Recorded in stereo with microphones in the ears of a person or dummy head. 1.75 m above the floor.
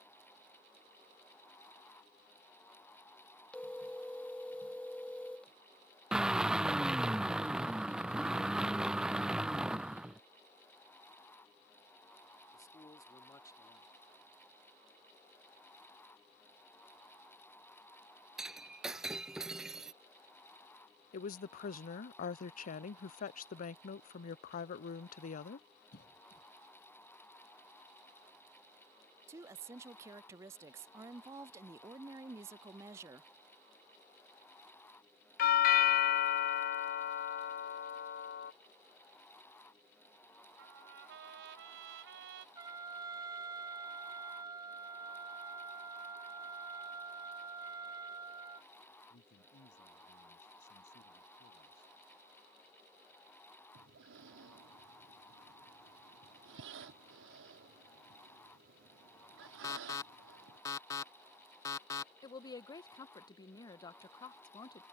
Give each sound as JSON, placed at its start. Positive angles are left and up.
{"t": 3.5, "sound": "a phone ringing", "side_deg": 10}
{"t": 6.1, "sound": "a drill", "side_deg": -5}
{"t": 12.5, "sound": "a man speaking", "side_deg": 20}
{"t": 18.4, "sound": "breaking glass", "side_deg": 0}
{"t": 21.1, "sound": "a woman speaking", "side_deg": 50}
{"t": 25.9, "sound": "a cough", "side_deg": 60}
{"t": 29.3, "sound": "a woman speaking", "side_deg": -15}
{"t": 35.4, "sound": "a doorbell", "side_deg": 55}
{"t": 40.6, "sound": "a trumpet", "side_deg": -70}
{"t": 42.5, "sound": "a trumpet", "side_deg": -20}
{"t": 49.1, "sound": "a man speaking", "side_deg": 60}
{"t": 53.8, "sound": "breathing", "side_deg": -75}
{"t": 59.6, "sound": "an alarm", "side_deg": 20}
{"t": 62.2, "sound": "a woman speaking", "side_deg": 25}